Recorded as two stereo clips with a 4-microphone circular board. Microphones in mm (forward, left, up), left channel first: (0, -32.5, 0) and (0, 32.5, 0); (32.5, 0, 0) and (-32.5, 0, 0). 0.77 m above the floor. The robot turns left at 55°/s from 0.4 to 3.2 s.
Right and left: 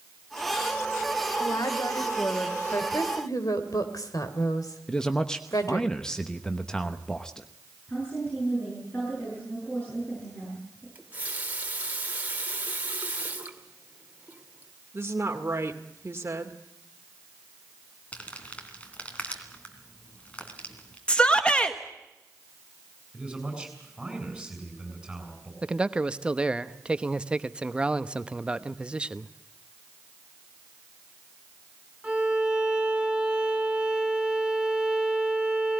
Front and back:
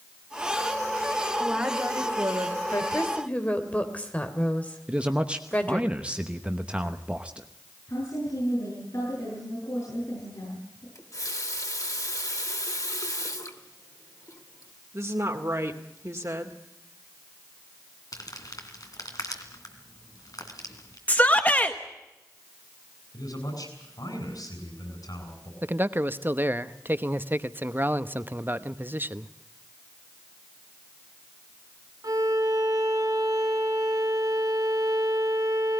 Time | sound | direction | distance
1.4 | a woman speaking | 85° right | 3 m
2.7 | a woman speaking | 40° right | 2.5 m
4.9 | a man speaking | 155° right | 1.0 m
7.9 | a woman speaking | 25° right | 8.5 m
10.9 | a running tap | 30° left | 2.0 m
14.9 | a woman speaking | 140° left | 1.9 m
18.1 | crumpling | 20° right | 2.5 m
21.1 | a shout | 30° right | 1.1 m
23.1 | a man speaking | 10° left | 8 m
25.6 | a man speaking | 150° left | 0.8 m
32.0 | a violin | 165° left | 2 m